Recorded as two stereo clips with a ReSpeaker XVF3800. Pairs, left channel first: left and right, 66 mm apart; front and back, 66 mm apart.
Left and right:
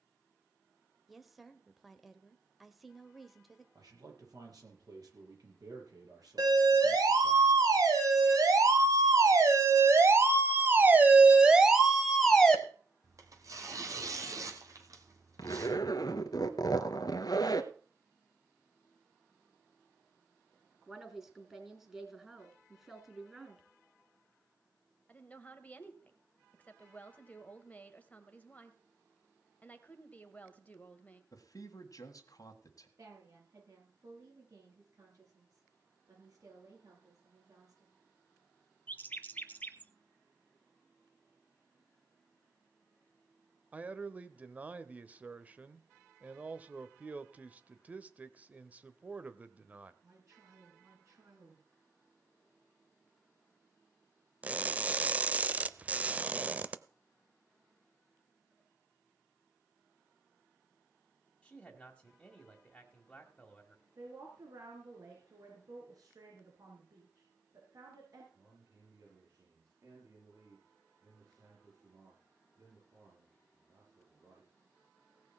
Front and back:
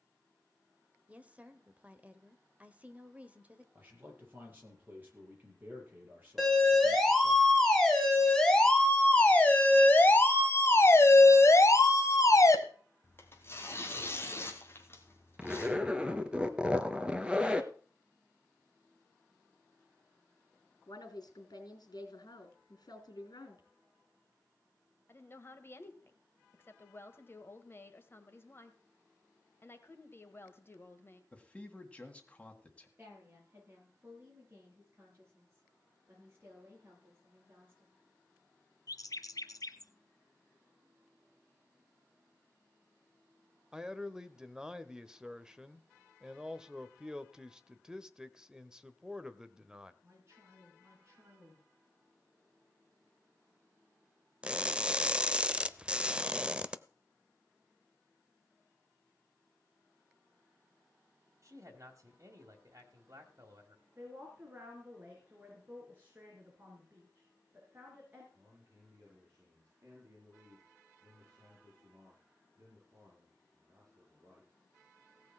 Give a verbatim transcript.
"Yes, sir," replied Edward. "I see no reason to the—" "I should like to find some place where we can barricade ourselves against attack." One of his companions gave a howl and fell to the ground. "I didn't know how to be anything, except a well-to-do old maid or somebody's wife. And I couldn't be a well-to-do old maid." The fever just caught the t- Faria had now fully regained his consciousness, but he still lay helpless and exhausted. I utterly deny the assertion and also appeal to statistics in support of the denial. My child, my child. She had not seen any like the acting blackfellow at her. They walked around the lake to where the boat was stranded upon the beach, but found it empty. On came the other machines, Andy in the lead, then the Santos Dumont, then the Farnham, and after the right.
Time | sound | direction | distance
1.1 | a woman speaking | 175° right | 1.2 m
3.8 | a man speaking | 115° right | 7 m
6.4 | a siren | 85° right | 4 m
13.0 | tearing paper | 55° right | 2.5 m
15.4 | a zipper | 105° left | 1.2 m
20.9 | a woman speaking | 10° right | 4 m
25.1 | a woman speaking | 30° left | 1.9 m
31.3 | a man speaking | 70° left | 1.9 m
33.0 | a woman speaking | 125° right | 8 m
38.9 | a bird | 25° left | 1.0 m
43.7 | a man speaking | 110° right | 0.9 m
50.0 | a man speaking | 125° right | 5 m
54.4 | crushing | 120° right | 0.7 m
61.4 | a man speaking | 160° left | 1.9 m
64.0 | a woman speaking | 115° right | 4 m
68.3 | a man speaking | 130° right | 6.5 m